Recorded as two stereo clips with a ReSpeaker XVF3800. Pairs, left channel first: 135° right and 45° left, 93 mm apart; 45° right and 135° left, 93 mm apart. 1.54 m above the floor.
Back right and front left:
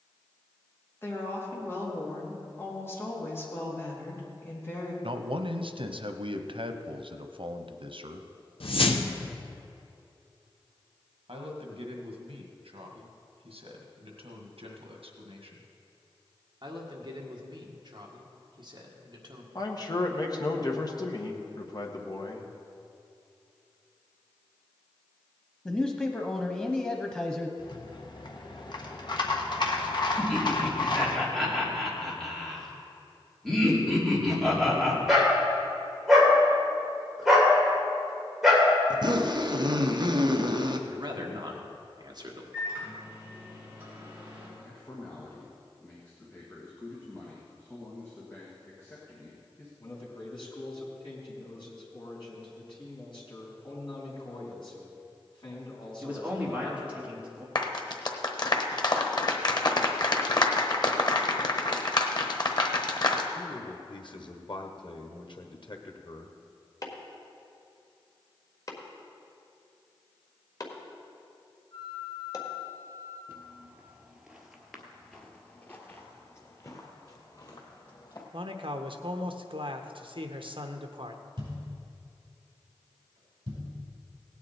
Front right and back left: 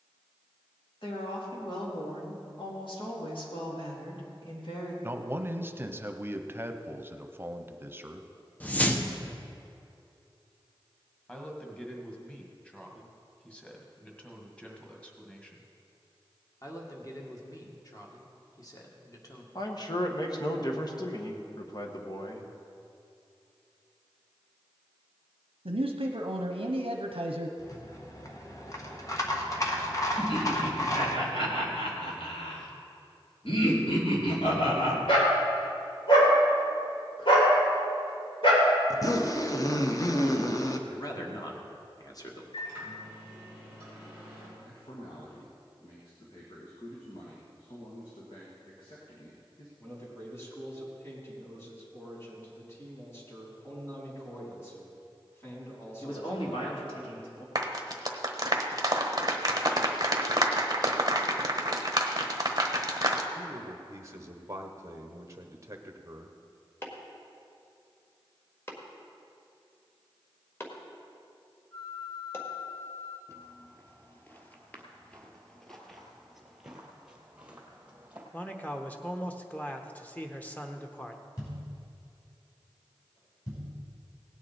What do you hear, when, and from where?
1.0 s a woman speaking: 70° right, 3 m
5.0 s a man speaking: 70° left, 0.8 m
8.6 s a whoosh: 120° right, 0.9 m
11.3 s a woman speaking: 35° left, 1.7 m
16.6 s a woman speaking: 5° left, 1.8 m
19.6 s a man speaking: 90° right, 1.3 m
25.6 s a man speaking: 145° left, 0.7 m
27.6 s a rattle: 100° right, 1.2 m
30.2 s laughter: 45° right, 3 m
35.1 s a dog barking: 40° right, 2.5 m
38.9 s a zipper: 5° left, 0.8 m
40.9 s a man speaking: straight ahead, 1.5 m
42.5 s a microwave: 25° right, 4.5 m
44.6 s a man speaking: 75° right, 1.8 m
49.8 s a man speaking: 105° right, 4 m
56.0 s a man speaking: 30° right, 3 m
57.5 s a clap: 175° right, 1.1 m
63.4 s a man speaking: 170° right, 1.1 m
66.8 s chopping: 100° right, 1.7 m
71.7 s a flute: 90° right, 2.5 m
73.3 s footsteps: 10° right, 1.9 m; by 78.2 s 160° right, 2.5 m
78.3 s a man speaking: 25° left, 1.0 m
81.4 s a thud: 5° left, 5.5 m